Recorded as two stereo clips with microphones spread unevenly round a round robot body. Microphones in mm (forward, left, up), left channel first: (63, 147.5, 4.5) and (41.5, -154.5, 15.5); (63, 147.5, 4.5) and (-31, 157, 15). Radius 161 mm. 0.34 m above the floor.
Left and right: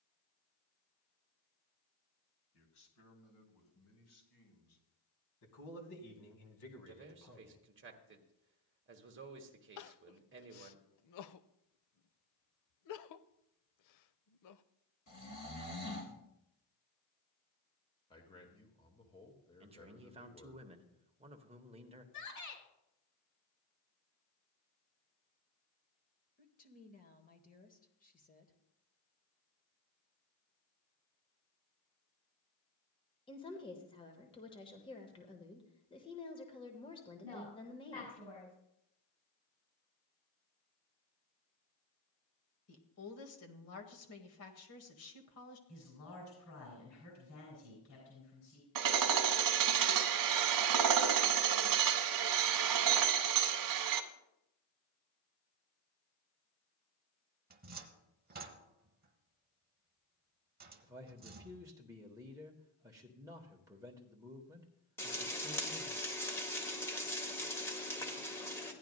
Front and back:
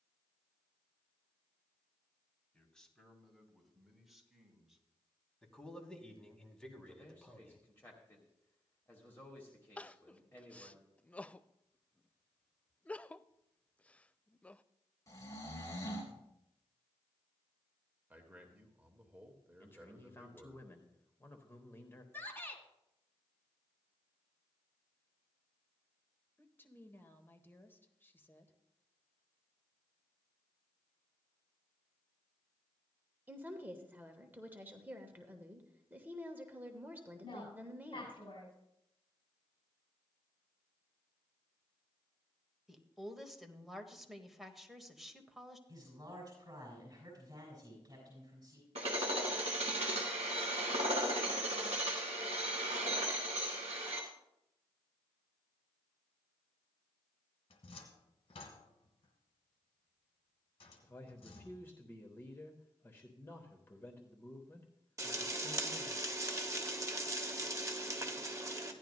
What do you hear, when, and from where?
2.5 s a man speaking: 75° left, 2.5 m; by 4.8 s 90° left, 4 m
5.4 s a man speaking: 75° left, 2.5 m
6.9 s a man speaking: 65° right, 1.0 m
9.8 s crying: 70° left, 0.5 m
15.1 s snoring: 50° left, 3.5 m
18.1 s a man speaking: 120° left, 1.3 m
19.6 s a man speaking: 40° right, 0.9 m
22.1 s a shout: 60° left, 3.5 m
26.4 s a woman speaking: 45° left, 1.4 m
33.3 s a woman speaking: 120° left, 1.1 m
37.2 s a woman speaking: 20° left, 5 m
42.7 s a woman speaking: 85° left, 1.6 m
45.7 s a man speaking: 120° left, 5.5 m
48.8 s hammering: 130° right, 0.7 m
57.5 s a cupboard door: 35° right, 1.1 m
60.8 s a man speaking: 25° right, 1.0 m
65.0 s frying: 155° left, 1.2 m